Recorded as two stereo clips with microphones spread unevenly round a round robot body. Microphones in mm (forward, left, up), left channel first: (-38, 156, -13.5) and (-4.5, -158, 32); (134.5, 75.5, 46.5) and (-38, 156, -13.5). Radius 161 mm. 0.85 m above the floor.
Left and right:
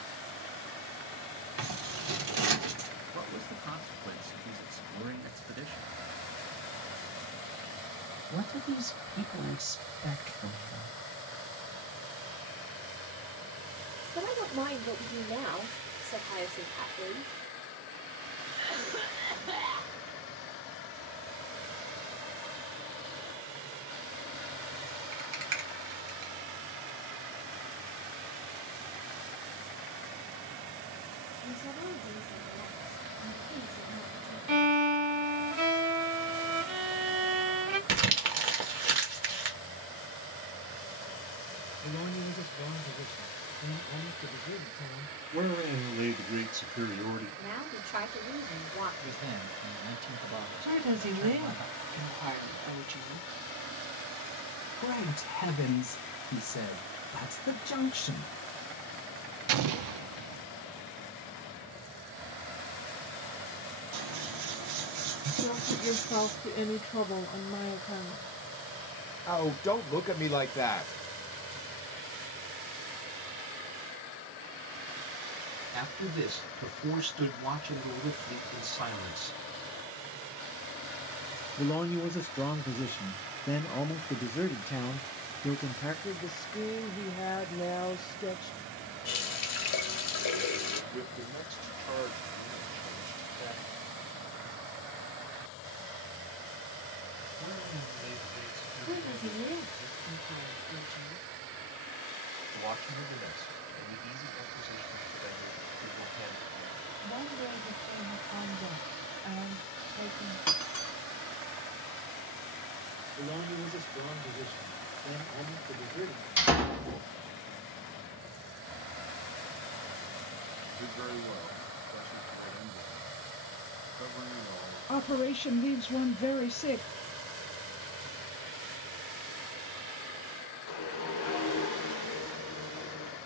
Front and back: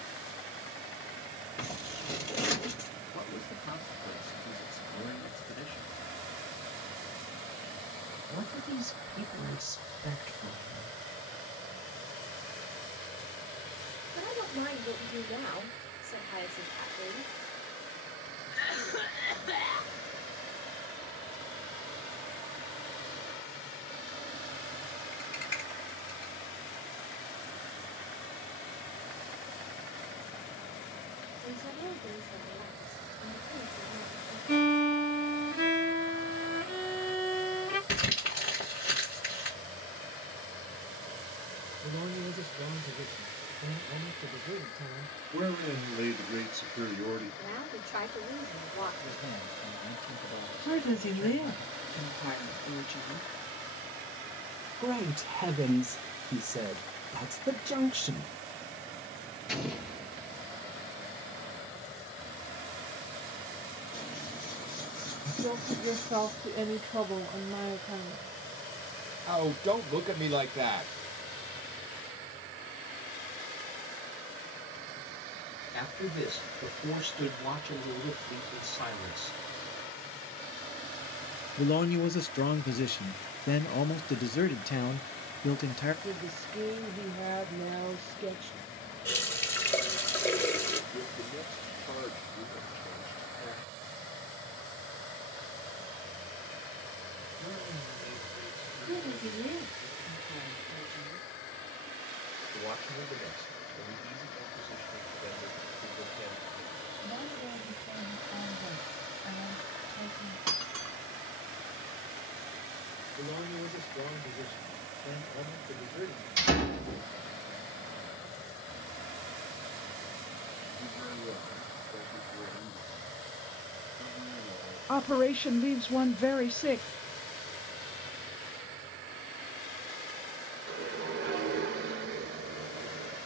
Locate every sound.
1.6 s scissors: 110° right, 1.8 m
3.1 s a man speaking: 65° right, 1.0 m
8.3 s a man speaking: 140° right, 2.5 m
14.2 s a woman speaking: 155° right, 1.9 m
18.5 s a cough: 5° right, 0.7 m
25.1 s a rattle: 100° right, 1.8 m
31.4 s a woman speaking: 145° right, 1.7 m
34.5 s a violin: 135° right, 2.5 m
37.9 s crumpling: 85° right, 1.6 m
41.8 s a man speaking: 140° left, 0.7 m
45.3 s a man speaking: 150° right, 1.3 m
47.4 s a woman speaking: 150° right, 2.5 m
49.0 s a man speaking: 75° right, 0.9 m
50.6 s a woman speaking: 45° right, 1.4 m
54.8 s a man speaking: 105° left, 0.7 m
59.5 s an explosion: 110° right, 0.6 m
63.9 s scissors: 100° right, 0.8 m
65.4 s a woman speaking: 145° left, 0.7 m
69.3 s a man speaking: 165° left, 0.7 m
75.7 s a man speaking: 130° right, 2.5 m
81.6 s a man speaking: 20° left, 0.5 m
86.0 s a woman speaking: 165° left, 0.7 m
89.0 s a running tap: 60° left, 0.9 m
90.9 s a man speaking: 115° right, 1.4 m
97.4 s a man speaking: 125° right, 3 m
98.9 s a woman speaking: 135° right, 2.5 m
102.5 s a man speaking: 80° right, 1.5 m
107.0 s a woman speaking: 110° right, 2.5 m
110.5 s breaking glass: 175° right, 2 m
113.2 s a man speaking: 150° right, 2 m
116.4 s a door slam: 170° right, 1.6 m
120.8 s a man speaking: 125° right, 1.1 m
124.9 s a woman speaking: 90° left, 0.6 m
130.7 s a whoosh: 120° left, 0.7 m